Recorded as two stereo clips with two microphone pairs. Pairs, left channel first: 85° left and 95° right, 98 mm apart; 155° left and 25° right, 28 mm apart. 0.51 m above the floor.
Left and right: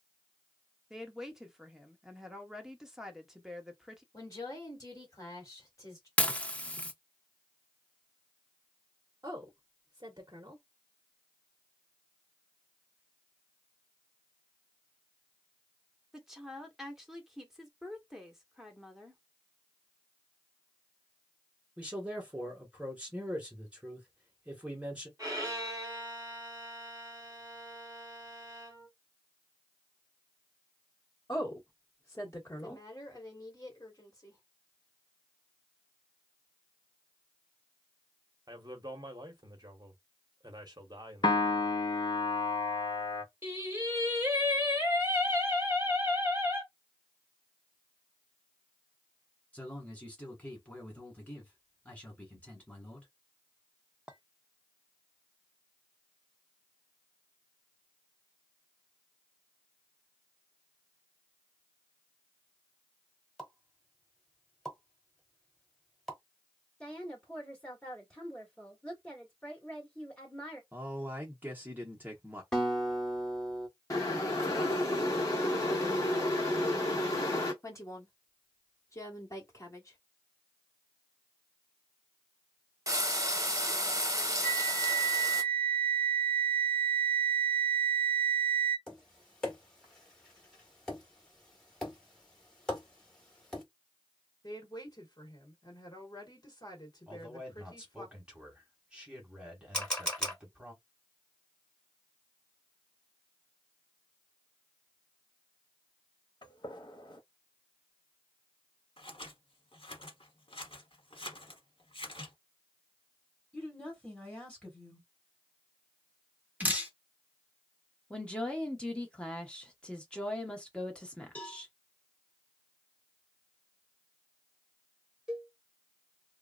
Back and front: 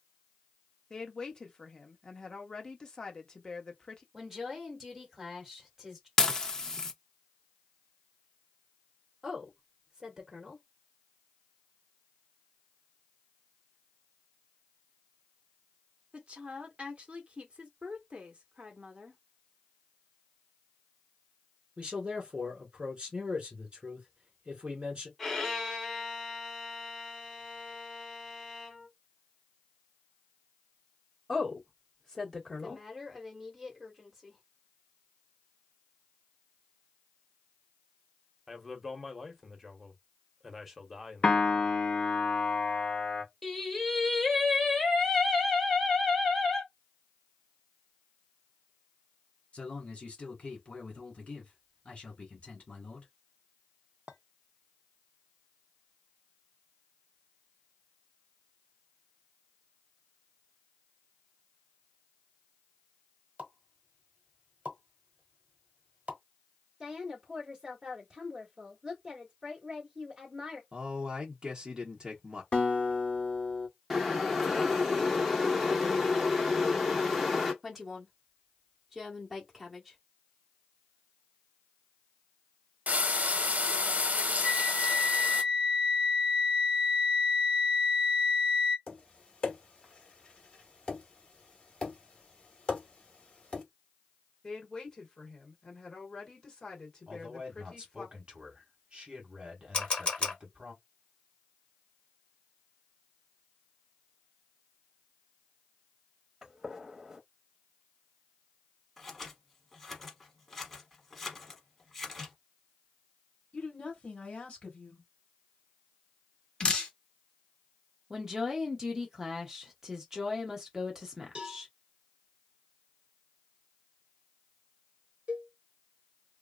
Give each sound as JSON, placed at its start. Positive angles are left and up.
{"t": 0.9, "sound": "a woman speaking", "azimuth_deg": 180, "distance_m": 0.7}
{"t": 4.1, "sound": "a woman speaking", "azimuth_deg": 50, "distance_m": 1.5}
{"t": 6.2, "sound": "dishes clattering", "azimuth_deg": 140, "distance_m": 0.5}
{"t": 9.2, "sound": "a woman speaking", "azimuth_deg": -85, "distance_m": 0.8}
{"t": 16.1, "sound": "a woman speaking", "azimuth_deg": -10, "distance_m": 0.9}
{"t": 21.8, "sound": "a man speaking", "azimuth_deg": -25, "distance_m": 1.6}
{"t": 25.2, "sound": "a violin", "azimuth_deg": -125, "distance_m": 1.5}
{"t": 31.3, "sound": "a woman speaking", "azimuth_deg": 95, "distance_m": 1.0}
{"t": 32.6, "sound": "a woman speaking", "azimuth_deg": 55, "distance_m": 1.4}
{"t": 38.5, "sound": "a man speaking", "azimuth_deg": -115, "distance_m": 0.9}
{"t": 41.2, "sound": "a piano", "azimuth_deg": 110, "distance_m": 0.7}
{"t": 43.4, "sound": "singing", "azimuth_deg": -135, "distance_m": 1.4}
{"t": 49.5, "sound": "a man speaking", "azimuth_deg": 155, "distance_m": 1.8}
{"t": 54.1, "sound": "a clink", "azimuth_deg": -20, "distance_m": 0.5}
{"t": 63.4, "sound": "a pop", "azimuth_deg": 0, "distance_m": 1.1}
{"t": 66.8, "sound": "a woman speaking", "azimuth_deg": 10, "distance_m": 1.2}
{"t": 70.7, "sound": "a man speaking", "azimuth_deg": -45, "distance_m": 0.7}
{"t": 72.5, "sound": "a guitar", "azimuth_deg": 160, "distance_m": 1.1}
{"t": 73.9, "sound": "boiling", "azimuth_deg": 70, "distance_m": 1.0}
{"t": 77.6, "sound": "a woman speaking", "azimuth_deg": 60, "distance_m": 1.2}
{"t": 82.9, "sound": "frying", "azimuth_deg": -40, "distance_m": 0.6}
{"t": 84.4, "sound": "a flute", "azimuth_deg": 35, "distance_m": 0.7}
{"t": 88.9, "sound": "tapping", "azimuth_deg": 160, "distance_m": 1.3}
{"t": 94.4, "sound": "a woman speaking", "azimuth_deg": 105, "distance_m": 1.0}
{"t": 97.1, "sound": "a man speaking", "azimuth_deg": -25, "distance_m": 1.2}
{"t": 99.7, "sound": "a camera shutter", "azimuth_deg": 160, "distance_m": 1.4}
{"t": 106.4, "sound": "a gunshot", "azimuth_deg": 50, "distance_m": 0.6}
{"t": 109.0, "sound": "scissors", "azimuth_deg": 70, "distance_m": 0.9}
{"t": 113.5, "sound": "a woman speaking", "azimuth_deg": 155, "distance_m": 1.5}
{"t": 116.6, "sound": "dripping", "azimuth_deg": -165, "distance_m": 1.0}
{"t": 118.1, "sound": "a woman speaking", "azimuth_deg": 25, "distance_m": 0.8}
{"t": 121.3, "sound": "a cowbell", "azimuth_deg": 15, "distance_m": 1.1}
{"t": 125.3, "sound": "a cowbell", "azimuth_deg": -15, "distance_m": 0.8}